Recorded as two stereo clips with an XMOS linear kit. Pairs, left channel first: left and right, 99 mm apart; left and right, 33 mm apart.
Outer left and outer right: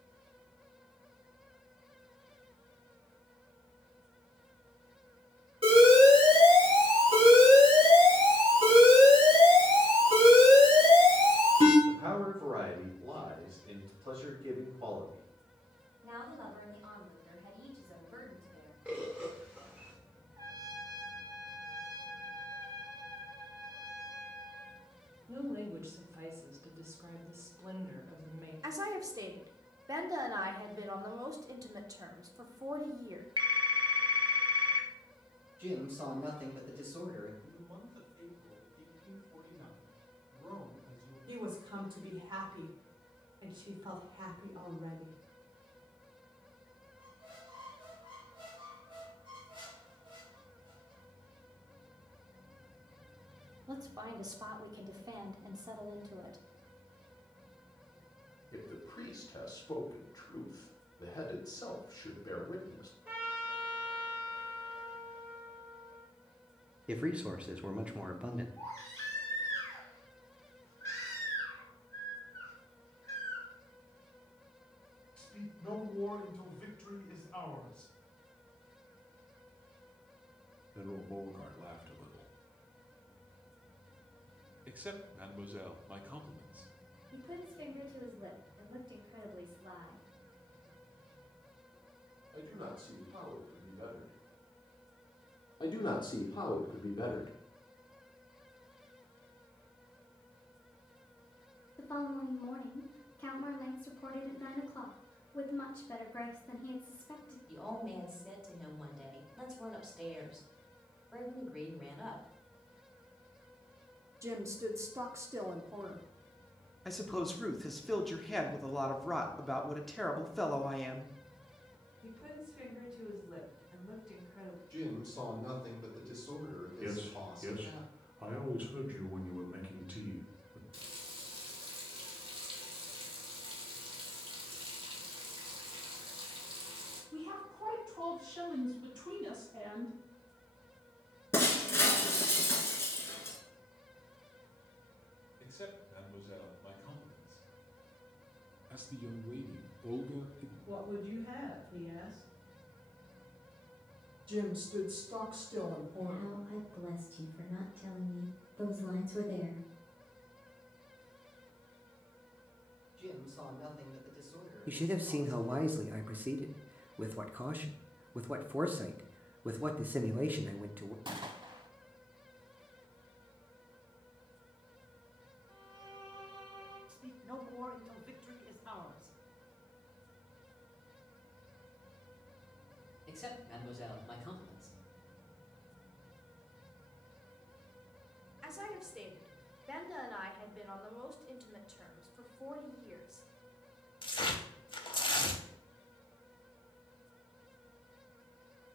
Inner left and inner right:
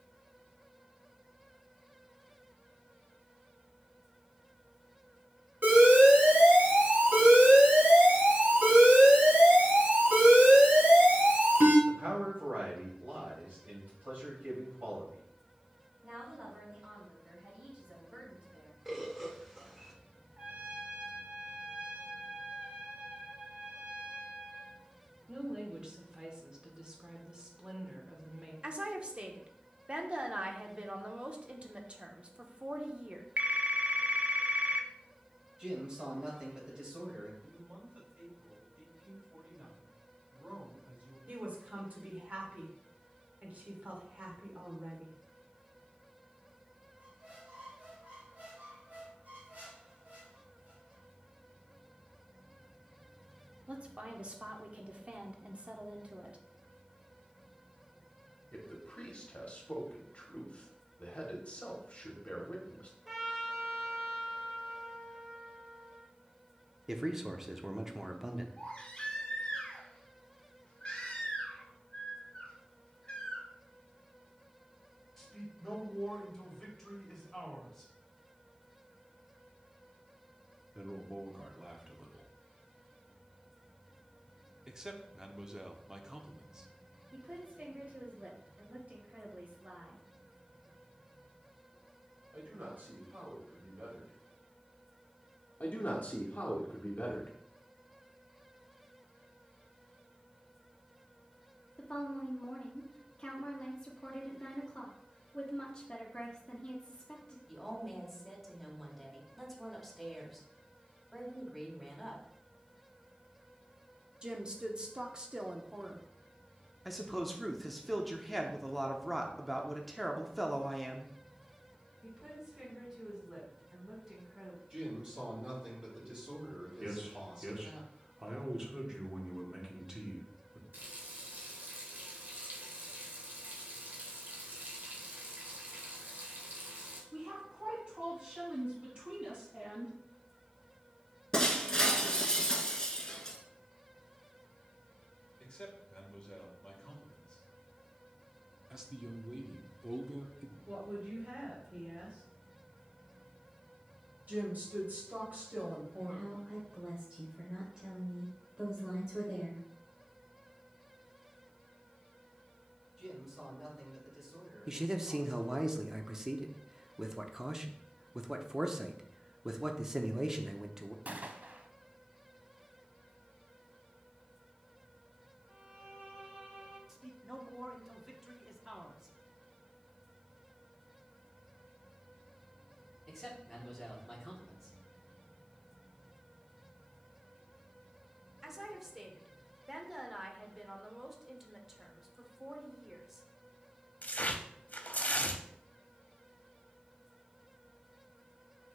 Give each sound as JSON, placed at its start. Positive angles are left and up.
{"t": 5.6, "sound": "an alarm", "side_deg": -75, "distance_m": 3.0}
{"t": 11.9, "sound": "a man speaking", "side_deg": -70, "distance_m": 3.5}
{"t": 16.0, "sound": "a woman speaking", "side_deg": -35, "distance_m": 4.0}
{"t": 18.9, "sound": "a bird", "side_deg": -15, "distance_m": 2.0}
{"t": 20.4, "sound": "a trumpet", "side_deg": -40, "distance_m": 1.0}
{"t": 25.3, "sound": "a woman speaking", "side_deg": -30, "distance_m": 1.5}
{"t": 28.6, "sound": "a woman speaking", "side_deg": -40, "distance_m": 0.9}
{"t": 33.4, "sound": "a phone ringing", "side_deg": -50, "distance_m": 0.6}
{"t": 35.6, "sound": "a man speaking", "side_deg": -25, "distance_m": 3.0}
{"t": 37.4, "sound": "a man speaking", "side_deg": -50, "distance_m": 3.5}
{"t": 41.3, "sound": "a woman speaking", "side_deg": -55, "distance_m": 1.6}
{"t": 47.0, "sound": "a squeak", "side_deg": -55, "distance_m": 2.5}
{"t": 53.7, "sound": "a woman speaking", "side_deg": -40, "distance_m": 1.0}
{"t": 58.5, "sound": "a man speaking", "side_deg": 40, "distance_m": 1.5}
{"t": 63.0, "sound": "a trumpet", "side_deg": -15, "distance_m": 2.0}
{"t": 66.9, "sound": "a man speaking", "side_deg": -15, "distance_m": 0.7}
{"t": 68.6, "sound": "a baby crying", "side_deg": 30, "distance_m": 2.5}
{"t": 75.2, "sound": "a man speaking", "side_deg": 10, "distance_m": 3.0}
{"t": 80.8, "sound": "a man speaking", "side_deg": -25, "distance_m": 1.1}
{"t": 84.7, "sound": "a man speaking", "side_deg": -15, "distance_m": 0.8}
{"t": 87.1, "sound": "a woman speaking", "side_deg": -55, "distance_m": 2.5}
{"t": 92.3, "sound": "a man speaking", "side_deg": -65, "distance_m": 3.0}
{"t": 95.6, "sound": "a man speaking", "side_deg": 50, "distance_m": 0.9}
{"t": 101.8, "sound": "a woman speaking", "side_deg": 20, "distance_m": 1.3}
{"t": 107.5, "sound": "a woman speaking", "side_deg": -10, "distance_m": 2.0}
{"t": 114.2, "sound": "a woman speaking", "side_deg": -30, "distance_m": 0.9}
{"t": 116.8, "sound": "a man speaking", "side_deg": 0, "distance_m": 0.7}
{"t": 122.0, "sound": "a woman speaking", "side_deg": -10, "distance_m": 4.0}
{"t": 124.7, "sound": "a man speaking", "side_deg": -40, "distance_m": 3.0}
{"t": 126.8, "sound": "a man speaking", "side_deg": -15, "distance_m": 1.6}
{"t": 130.7, "sound": "a running tap", "side_deg": -65, "distance_m": 1.3}
{"t": 137.1, "sound": "a woman speaking", "side_deg": -50, "distance_m": 3.0}
{"t": 141.3, "sound": "breaking glass", "side_deg": 25, "distance_m": 1.2}
{"t": 145.4, "sound": "a man speaking", "side_deg": 25, "distance_m": 1.9}
{"t": 148.7, "sound": "a man speaking", "side_deg": -20, "distance_m": 0.9}
{"t": 150.7, "sound": "a woman speaking", "side_deg": -55, "distance_m": 1.8}
{"t": 154.3, "sound": "a woman speaking", "side_deg": -60, "distance_m": 2.5}
{"t": 156.0, "sound": "a woman speaking", "side_deg": -20, "distance_m": 1.6}
{"t": 163.0, "sound": "a man speaking", "side_deg": -5, "distance_m": 2.5}
{"t": 164.7, "sound": "a man speaking", "side_deg": -20, "distance_m": 0.6}
{"t": 171.1, "sound": "a gunshot", "side_deg": -50, "distance_m": 0.6}
{"t": 175.5, "sound": "a violin", "side_deg": -55, "distance_m": 2.5}
{"t": 176.9, "sound": "a man speaking", "side_deg": -10, "distance_m": 0.9}
{"t": 183.1, "sound": "a man speaking", "side_deg": 0, "distance_m": 1.6}
{"t": 188.4, "sound": "a woman speaking", "side_deg": -5, "distance_m": 1.2}
{"t": 194.0, "sound": "tearing paper", "side_deg": 55, "distance_m": 0.7}